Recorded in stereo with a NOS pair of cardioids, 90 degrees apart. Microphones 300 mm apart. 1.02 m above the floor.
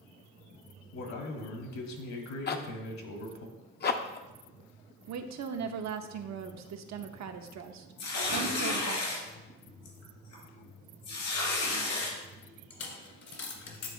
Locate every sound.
0.9 s a man speaking: 65° left, 1.9 m
2.5 s a zipper: 35° left, 0.6 m
5.1 s a woman speaking: 65° right, 0.8 m
8.0 s tearing paper: 65° left, 2.5 m
12.7 s a dropped coin: 60° left, 1.9 m